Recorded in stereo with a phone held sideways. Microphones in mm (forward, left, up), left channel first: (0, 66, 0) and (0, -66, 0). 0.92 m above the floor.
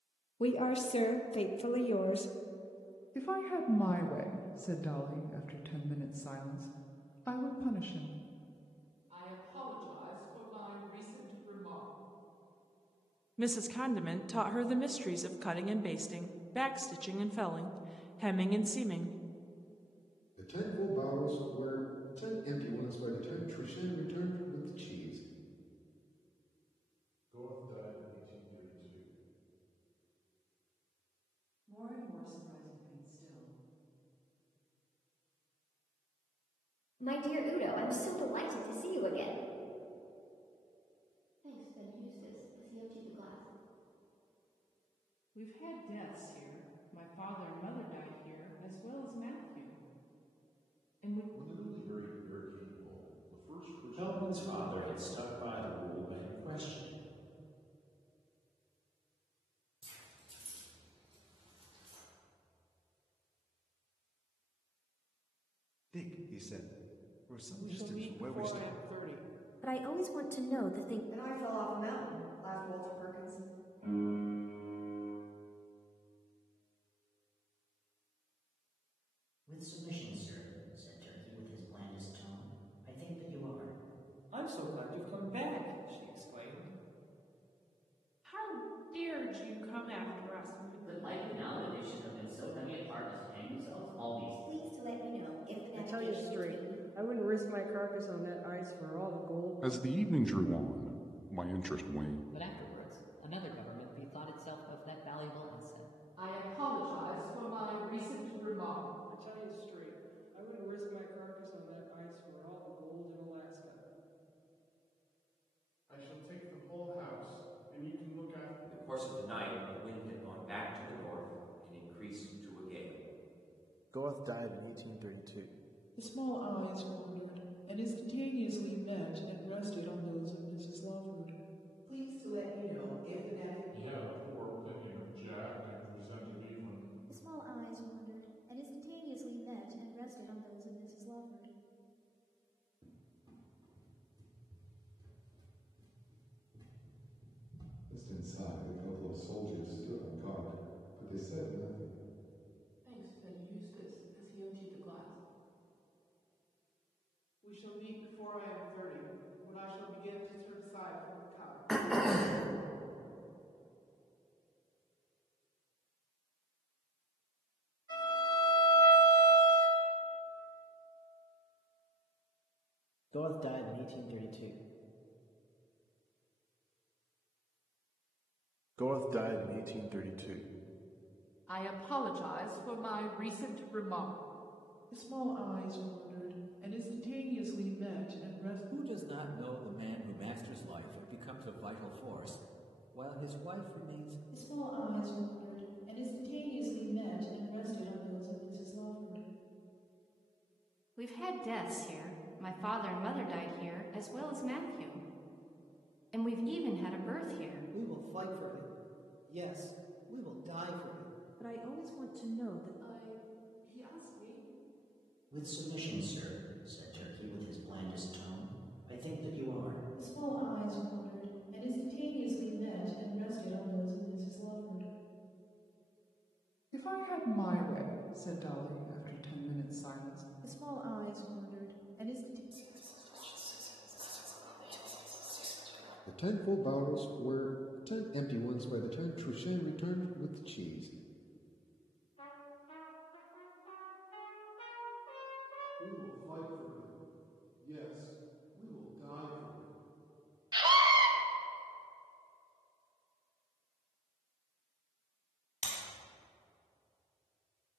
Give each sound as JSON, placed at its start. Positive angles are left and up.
{"t": 0.4, "sound": "a woman speaking", "side_deg": 55, "distance_m": 0.6}
{"t": 3.1, "sound": "a woman speaking", "side_deg": 15, "distance_m": 0.6}
{"t": 9.1, "sound": "a woman speaking", "side_deg": -60, "distance_m": 2.5}
{"t": 13.4, "sound": "a woman speaking", "side_deg": 0, "distance_m": 0.5}
{"t": 20.4, "sound": "a man speaking", "side_deg": 65, "distance_m": 1.9}
{"t": 27.3, "sound": "a man speaking", "side_deg": -55, "distance_m": 3.5}
{"t": 31.7, "sound": "a woman speaking", "side_deg": -5, "distance_m": 2.5}
{"t": 37.0, "sound": "a woman speaking", "side_deg": 75, "distance_m": 1.4}
{"t": 41.4, "sound": "a woman speaking", "side_deg": -75, "distance_m": 1.4}
{"t": 45.4, "sound": "a woman speaking", "side_deg": 75, "distance_m": 0.8}
{"t": 51.3, "sound": "a man speaking", "side_deg": -45, "distance_m": 1.1}
{"t": 54.0, "sound": "a man speaking", "side_deg": -45, "distance_m": 2.5}
{"t": 59.8, "sound": "keys jangling", "side_deg": -50, "distance_m": 2.5}
{"t": 65.9, "sound": "a man speaking", "side_deg": -5, "distance_m": 1.0}
{"t": 67.6, "sound": "a woman speaking", "side_deg": -55, "distance_m": 0.7}
{"t": 69.6, "sound": "a woman speaking", "side_deg": 15, "distance_m": 0.6}
{"t": 71.1, "sound": "a woman speaking", "side_deg": 25, "distance_m": 2.5}
{"t": 73.8, "sound": "a piano", "side_deg": -65, "distance_m": 3.5}
{"t": 79.5, "sound": "a man speaking", "side_deg": -15, "distance_m": 3.0}
{"t": 84.3, "sound": "a man speaking", "side_deg": -65, "distance_m": 1.4}
{"t": 88.2, "sound": "a woman speaking", "side_deg": -5, "distance_m": 1.6}
{"t": 90.9, "sound": "a man speaking", "side_deg": -15, "distance_m": 1.8}
{"t": 94.5, "sound": "a woman speaking", "side_deg": -65, "distance_m": 1.9}
{"t": 95.8, "sound": "a woman speaking", "side_deg": -20, "distance_m": 0.7}
{"t": 99.6, "sound": "a man speaking", "side_deg": 5, "distance_m": 0.5}
{"t": 102.3, "sound": "a man speaking", "side_deg": 65, "distance_m": 0.6}
{"t": 106.2, "sound": "a woman speaking", "side_deg": -40, "distance_m": 1.7}
{"t": 109.1, "sound": "a woman speaking", "side_deg": -60, "distance_m": 1.6}
{"t": 115.9, "sound": "a man speaking", "side_deg": 15, "distance_m": 2.5}
{"t": 118.7, "sound": "a man speaking", "side_deg": -5, "distance_m": 3.0}
{"t": 123.9, "sound": "a man speaking", "side_deg": -30, "distance_m": 0.5}
{"t": 126.0, "sound": "a woman speaking", "side_deg": 50, "distance_m": 1.2}
{"t": 131.9, "sound": "a woman speaking", "side_deg": -55, "distance_m": 3.5}
{"t": 133.7, "sound": "a man speaking", "side_deg": -55, "distance_m": 3.5}
{"t": 137.1, "sound": "a woman speaking", "side_deg": -25, "distance_m": 1.2}
{"t": 142.8, "sound": "a cupboard door", "side_deg": -35, "distance_m": 1.8}
{"t": 147.9, "sound": "a man speaking", "side_deg": -65, "distance_m": 4.0}
{"t": 152.8, "sound": "a woman speaking", "side_deg": -20, "distance_m": 3.5}
{"t": 157.4, "sound": "a woman speaking", "side_deg": 60, "distance_m": 2.5}
{"t": 161.7, "sound": "throat clearing", "side_deg": 5, "distance_m": 1.0}
{"t": 167.9, "sound": "a violin", "side_deg": 40, "distance_m": 1.0}
{"t": 173.1, "sound": "a man speaking", "side_deg": 55, "distance_m": 0.5}
{"t": 178.8, "sound": "a man speaking", "side_deg": -15, "distance_m": 0.7}
{"t": 181.5, "sound": "a woman speaking", "side_deg": 10, "distance_m": 1.0}
{"t": 184.9, "sound": "a woman speaking", "side_deg": -10, "distance_m": 1.7}
{"t": 188.7, "sound": "a man speaking", "side_deg": -50, "distance_m": 0.9}
{"t": 194.3, "sound": "a woman speaking", "side_deg": 55, "distance_m": 2.0}
{"t": 201.0, "sound": "a woman speaking", "side_deg": 0, "distance_m": 1.2}
{"t": 207.7, "sound": "a man speaking", "side_deg": -65, "distance_m": 1.1}
{"t": 211.4, "sound": "a woman speaking", "side_deg": 0, "distance_m": 0.7}
{"t": 212.8, "sound": "a woman speaking", "side_deg": -15, "distance_m": 2.5}
{"t": 215.3, "sound": "a man speaking", "side_deg": -40, "distance_m": 2.0}
{"t": 220.0, "sound": "a woman speaking", "side_deg": 75, "distance_m": 2.5}
{"t": 226.7, "sound": "a woman speaking", "side_deg": 30, "distance_m": 1.3}
{"t": 230.4, "sound": "a woman speaking", "side_deg": -20, "distance_m": 1.1}
{"t": 232.5, "sound": "whispering", "side_deg": -45, "distance_m": 1.1}
{"t": 236.1, "sound": "a man speaking", "side_deg": 50, "distance_m": 0.5}
{"t": 242.2, "sound": "a trumpet", "side_deg": 50, "distance_m": 1.9}
{"t": 245.8, "sound": "a man speaking", "side_deg": -30, "distance_m": 1.8}
{"t": 250.5, "sound": "a scream", "side_deg": -35, "distance_m": 1.1}
{"t": 255.6, "sound": "breaking glass", "side_deg": 65, "distance_m": 2.5}